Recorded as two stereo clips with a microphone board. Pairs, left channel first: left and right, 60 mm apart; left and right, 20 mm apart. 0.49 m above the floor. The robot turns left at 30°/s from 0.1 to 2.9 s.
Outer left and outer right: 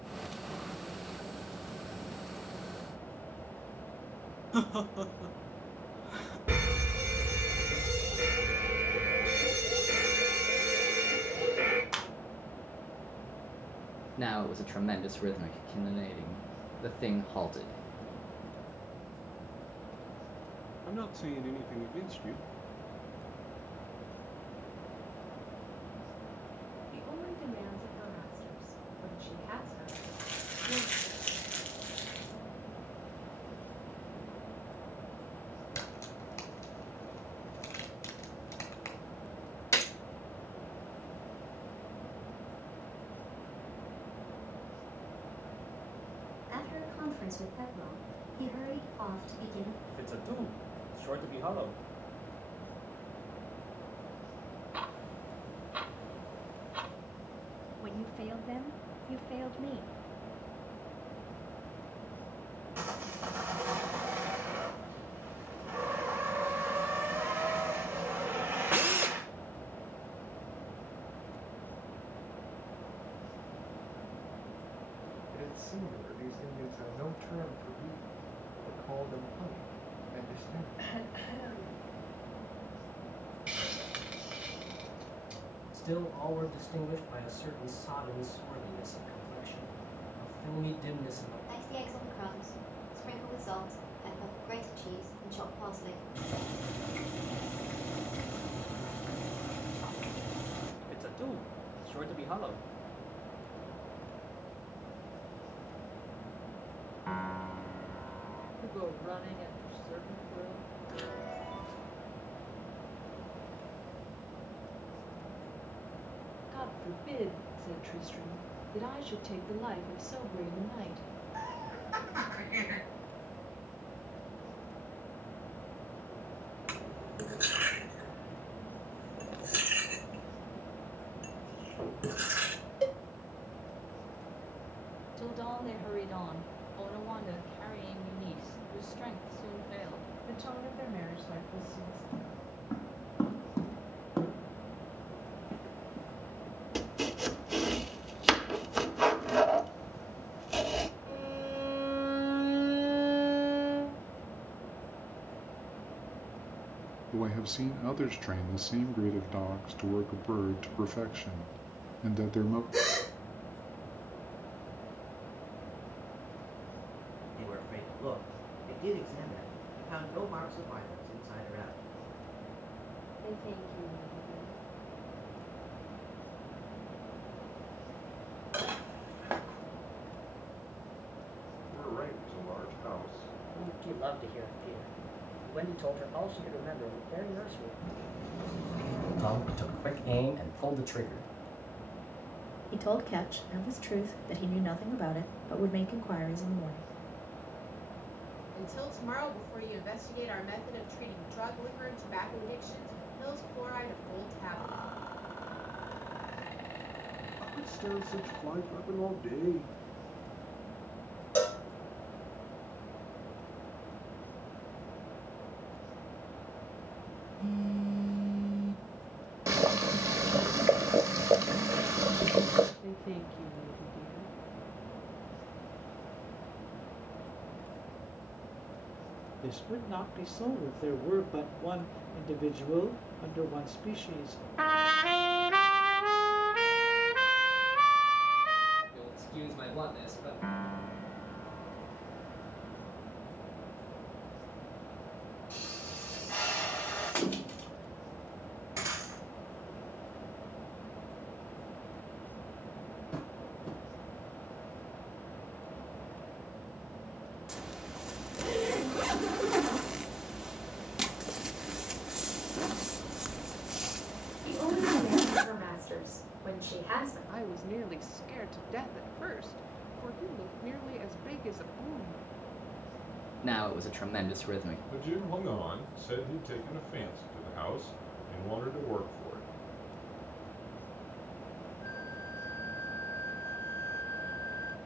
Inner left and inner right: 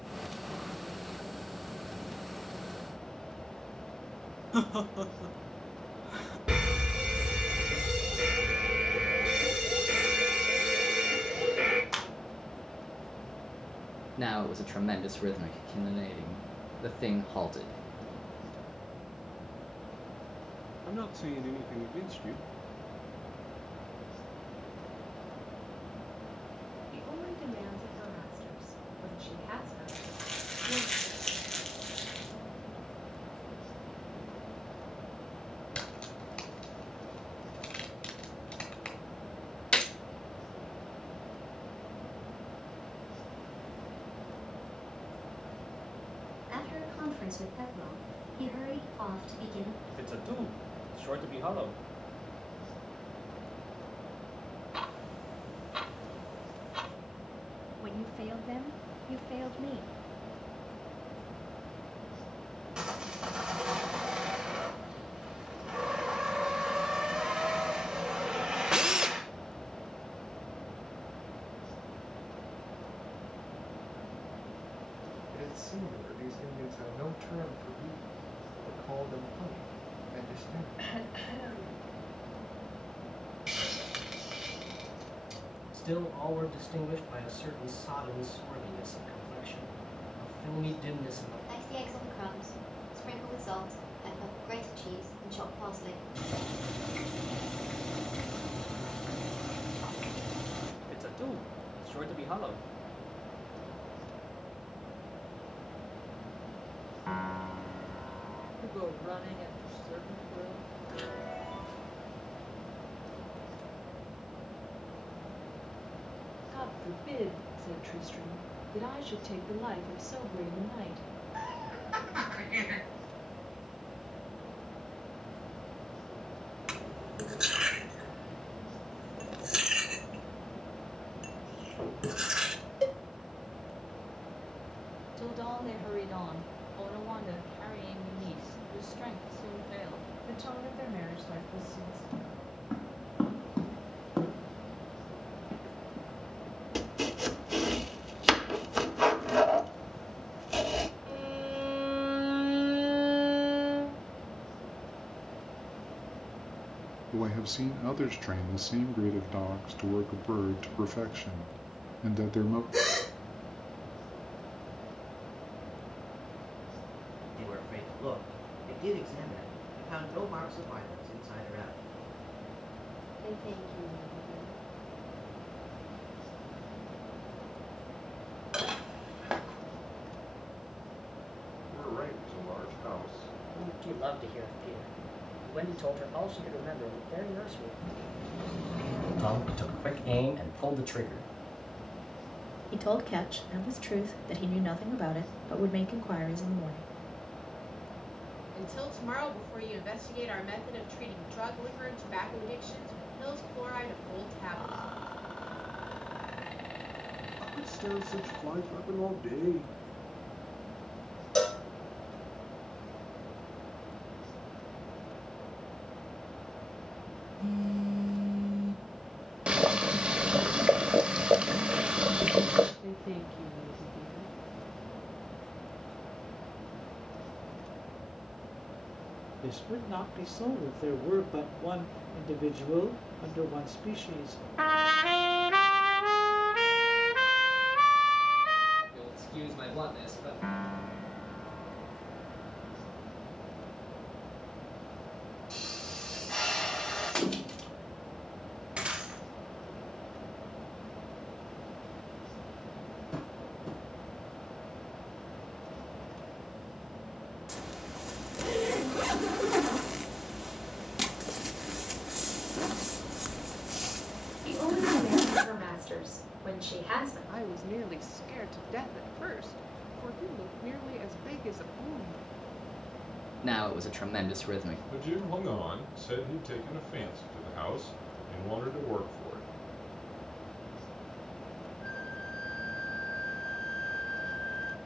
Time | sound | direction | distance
4.5 | laughter | centre (ahead or behind) | 0.7 m
6.5 | a fire alarm | 40° right (ahead or behind) | 3 m
11.9 | a clap | 10° right (ahead or behind) | 0.8 m
14.2 | a man speaking | 20° left (ahead or behind) | 0.8 m
20.9 | a man speaking | 10° left (ahead or behind) | 0.7 m
26.9 | a woman speaking | 40° right (ahead or behind) | 2 m
29.9 | crumpling | 25° left (ahead or behind) | 2 m
35.8 | a crack | 70° left (ahead or behind) | 2.5 m
39.7 | a gunshot | 65° left (ahead or behind) | 1.2 m
46.5 | a woman speaking | 60° right (ahead or behind) | 4.5 m
49.9 | a man speaking | 60° right (ahead or behind) | 2 m
54.7 | ticking | 30° right (ahead or behind) | 0.8 m
57.8 | a woman speaking | 20° right (ahead or behind) | 0.7 m
62.8 | sawing | 45° right (ahead or behind) | 2 m
68.7 | a drill | 40° right (ahead or behind) | 0.9 m
75.3 | a man speaking | 30° right (ahead or behind) | 3 m
80.8 | throat clearing | 70° left (ahead or behind) | 3.5 m
83.5 | a hiss | 25° right (ahead or behind) | 1.9 m
85.7 | a man speaking | 75° left (ahead or behind) | 2.5 m
91.5 | a woman speaking | 45° left (ahead or behind) | 3.5 m
96.2 | boiling | 35° left (ahead or behind) | 3.5 m
100.8 | a man speaking | 20° right (ahead or behind) | 1.4 m
107.1 | a piano | 10° left (ahead or behind) | 0.7 m
108.6 | a woman speaking | 20° right (ahead or behind) | 1.4 m
110.9 | a chime | 5° left (ahead or behind) | 2.5 m
116.5 | a woman speaking | 15° right (ahead or behind) | 1.9 m
121.3 | laughter | 55° right (ahead or behind) | 4.5 m
126.7 | cutlery clinking | 40° right (ahead or behind) | 1.0 m
132.8 | a cowbell | 10° right (ahead or behind) | 0.5 m
135.2 | a woman speaking | 15° left (ahead or behind) | 1.3 m
140.3 | a woman speaking | 20° right (ahead or behind) | 3 m
142.1 | footsteps | 70° left (ahead or behind) | 3 m
146.8 | chopping | 5° right (ahead or behind) | 0.6 m
151.1 | a violin | 70° right (ahead or behind) | 2.5 m
157.1 | a man speaking | 15° right (ahead or behind) | 0.8 m
162.7 | a gasp | centre (ahead or behind) | 2.5 m
167.4 | a man speaking | 35° right (ahead or behind) | 3.5 m
173.2 | a woman speaking | 50° left (ahead or behind) | 1.4 m
178.5 | dishes clattering | 45° right (ahead or behind) | 1.8 m
181.7 | a man speaking | 30° left (ahead or behind) | 2.5 m
183.8 | a man speaking | 35° right (ahead or behind) | 1.8 m
187.8 | a sliding door | 75° left (ahead or behind) | 3.5 m
189.2 | a man speaking | 70° left (ahead or behind) | 2 m
192.7 | a woman speaking | 50° left (ahead or behind) | 1.3 m
198.5 | a woman speaking | 65° left (ahead or behind) | 2.5 m
204.6 | a rattle | 70° left (ahead or behind) | 2 m
207.4 | a man speaking | 30° left (ahead or behind) | 1.3 m
211.3 | a cowbell | 35° left (ahead or behind) | 1.7 m
217.4 | a phone buzzing | 15° right (ahead or behind) | 0.5 m
219.5 | boiling | 75° right (ahead or behind) | 0.9 m
222.8 | a woman speaking | 20° right (ahead or behind) | 0.8 m
229.4 | a man speaking | 15° right (ahead or behind) | 1.0 m
234.6 | a trumpet | 15° right (ahead or behind) | 0.8 m
238.9 | a man speaking | 25° left (ahead or behind) | 3 m
240.4 | a piano | 40° left (ahead or behind) | 3 m
245.5 | a pop | 35° left (ahead or behind) | 1.5 m
248.8 | breaking glass | 70° right (ahead or behind) | 2 m
253.1 | tapping | 20° left (ahead or behind) | 3 m
257.5 | a zipper | 10° right (ahead or behind) | 0.6 m
264.4 | a woman speaking | 50° right (ahead or behind) | 5 m
267.3 | a woman speaking | 15° right (ahead or behind) | 0.7 m
273.4 | a man speaking | 35° left (ahead or behind) | 1.1 m
274.9 | a man speaking | 35° left (ahead or behind) | 1.7 m
281.8 | a flute | 50° left (ahead or behind) | 0.6 m